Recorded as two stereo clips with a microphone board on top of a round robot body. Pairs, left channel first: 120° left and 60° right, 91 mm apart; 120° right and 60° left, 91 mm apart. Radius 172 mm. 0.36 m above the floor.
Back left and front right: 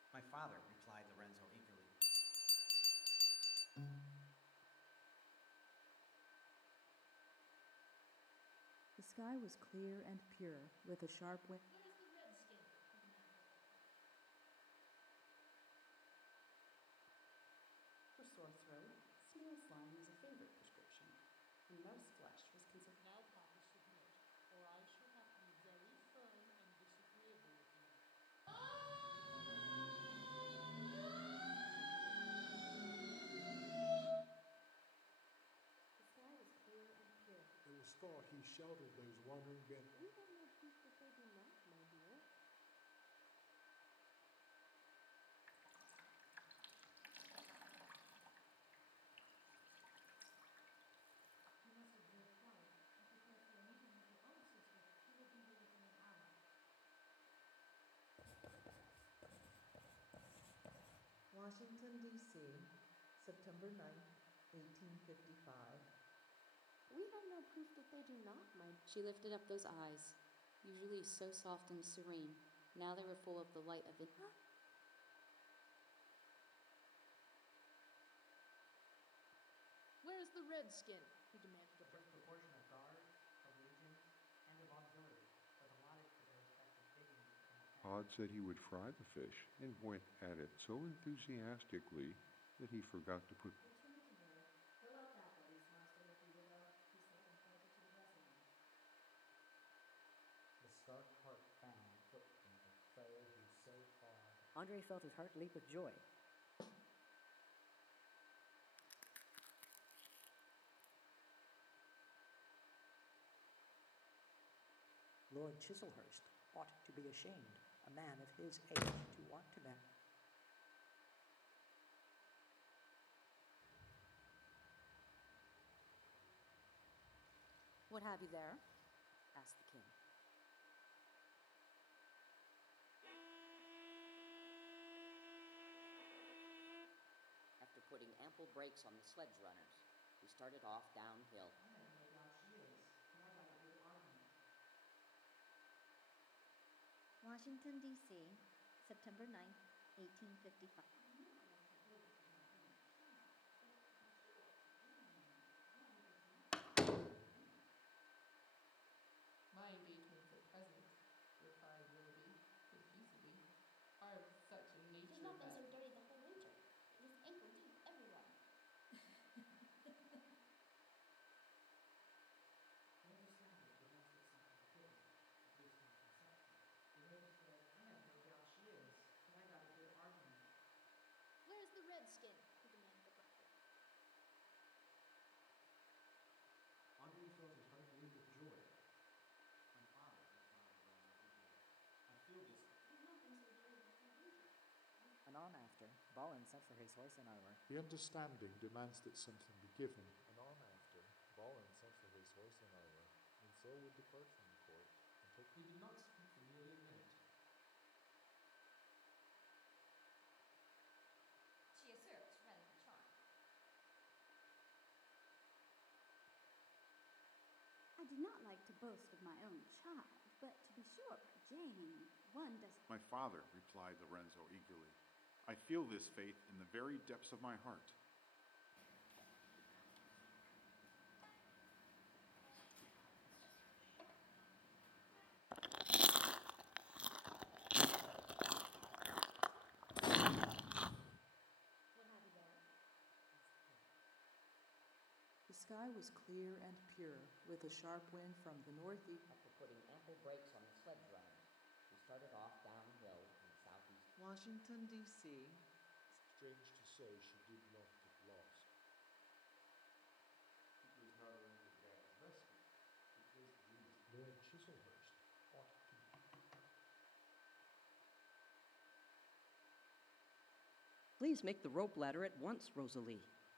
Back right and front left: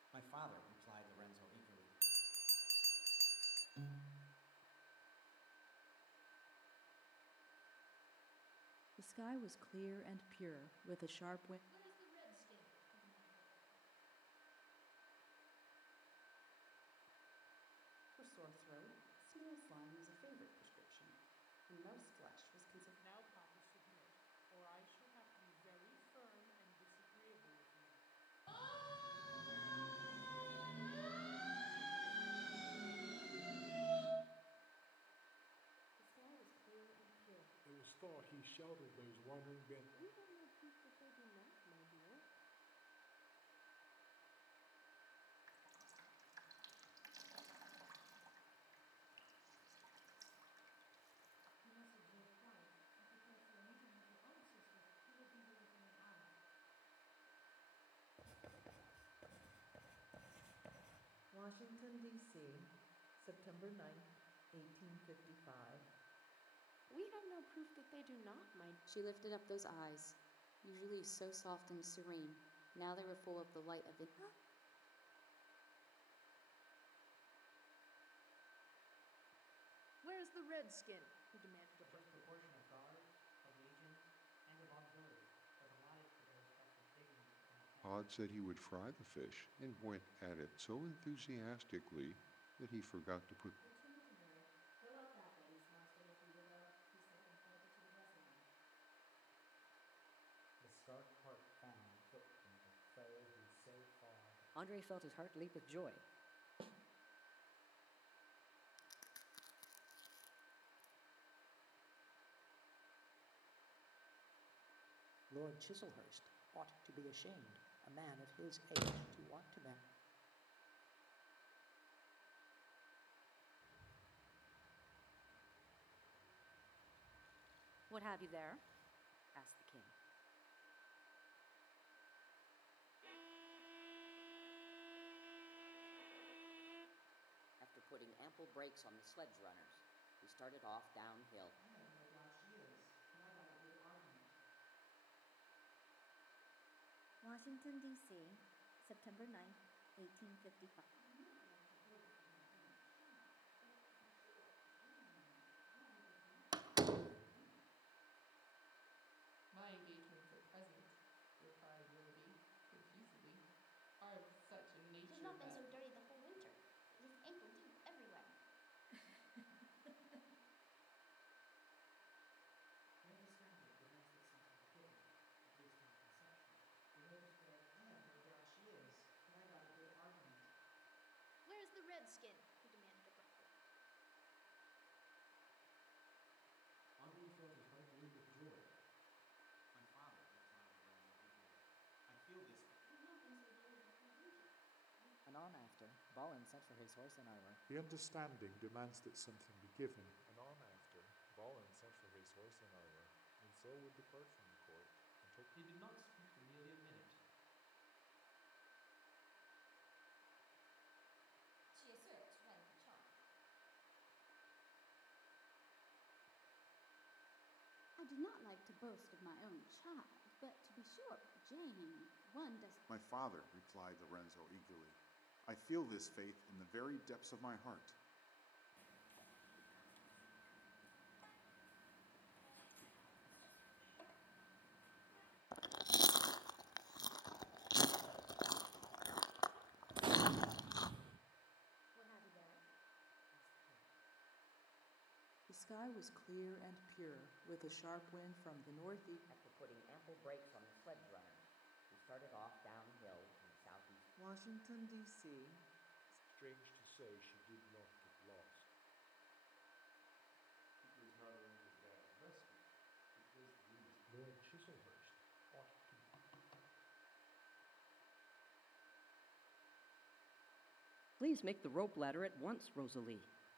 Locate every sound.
0.1 s a man speaking: 40° left, 3 m; by 1.9 s 25° left, 3.5 m
2.0 s a bell: 120° left, 1.3 m
3.8 s a piano: 70° left, 1.2 m
9.0 s a woman speaking: 30° right, 0.9 m
11.7 s a woman speaking: 100° left, 5.5 m
18.2 s a woman speaking: 100° left, 3 m
23.0 s a woman speaking: 50° right, 3 m
28.5 s a siren: 90° right, 4.5 m; by 34.1 s 20° right, 8.5 m
36.0 s a woman speaking: 130° right, 3 m
37.6 s a man speaking: 175° left, 2.5 m
39.9 s a woman speaking: 115° right, 1.7 m
45.5 s dripping: 10° left, 3 m
51.6 s a woman speaking: 90° right, 5 m
58.2 s writing: 140° left, 7 m
61.3 s a woman speaking: 5° right, 2.5 m
66.9 s a woman speaking: 30° right, 2 m
68.9 s a woman speaking: 80° right, 1.4 m
74.2 s a gasp: straight behind, 1.2 m
80.0 s a woman speaking: 110° left, 1.4 m
81.8 s a man speaking: 75° left, 5.5 m
87.8 s a man speaking: 155° left, 0.8 m
93.6 s a woman speaking: 75° left, 8 m
100.6 s a man speaking: straight behind, 3 m
104.5 s a man speaking: 155° left, 0.9 m
106.6 s a snare drum: 80° left, 1.2 m
108.8 s a crack: 170° right, 0.9 m
115.3 s a man speaking: 75° left, 1.7 m
118.8 s a door slam: 50° left, 1.8 m
123.6 s a child speaking: 50° left, 5 m
127.9 s a woman speaking: 135° left, 1.0 m
133.0 s a violin: 5° right, 1.7 m
137.6 s a man speaking: 85° right, 1.7 m
141.6 s a man speaking: straight ahead, 6 m
147.2 s a woman speaking: 170° right, 1.4 m
150.9 s a woman speaking: straight ahead, 8.5 m
156.5 s a door slam: 40° left, 1.2 m
159.5 s a woman speaking: 85° left, 3.5 m
165.1 s a woman speaking: 40° right, 3 m
168.9 s a giggle: 140° left, 5.5 m
173.0 s a man speaking: 35° right, 9.5 m
177.8 s a man speaking: 10° left, 9 m
181.5 s a woman speaking: 145° left, 2.5 m
187.0 s a man speaking: 35° left, 6.5 m
189.7 s a man speaking: 35° right, 5.5 m
192.8 s a woman speaking: 25° left, 9.5 m
195.3 s a man speaking: 110° right, 1.1 m
197.7 s a man speaking: 105° left, 1.4 m
200.3 s a man speaking: 145° left, 1.7 m
205.6 s a man speaking: 15° right, 4.5 m
211.7 s a woman speaking: 20° left, 4 m
218.0 s a woman speaking: 100° right, 1.3 m
222.9 s a man speaking: 125° right, 1.2 m
228.8 s whispering: 175° right, 1.2 m
235.5 s chewing: 135° right, 1.1 m
239.9 s a gunshot: 90° left, 0.5 m
241.9 s a woman speaking: 70° right, 2.5 m
245.5 s a woman speaking: 90° right, 1.7 m
249.3 s a man speaking: 50° right, 2 m
254.2 s a woman speaking: 20° left, 1.4 m
256.3 s a man speaking: 50° right, 2 m
260.8 s a man speaking: 90° left, 5 m
264.1 s a man speaking: 130° left, 2.5 m
266.1 s knocking: 150° right, 3 m
271.2 s a woman speaking: 175° right, 0.8 m